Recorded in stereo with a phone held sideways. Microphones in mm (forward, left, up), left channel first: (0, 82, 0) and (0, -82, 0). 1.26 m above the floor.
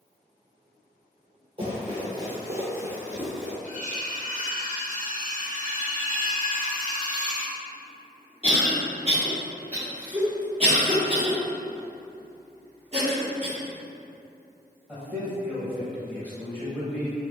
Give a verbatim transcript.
A fifth filter in the exclusion would be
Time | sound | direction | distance
1.6 | running footsteps | 35° right (ahead or behind) | 1.9 m
3.6 | cutlery clinking | 55° left (ahead or behind) | 0.9 m
8.4 | a cough | 40° right (ahead or behind) | 1.5 m
14.9 | a man speaking | 15° right (ahead or behind) | 1.1 m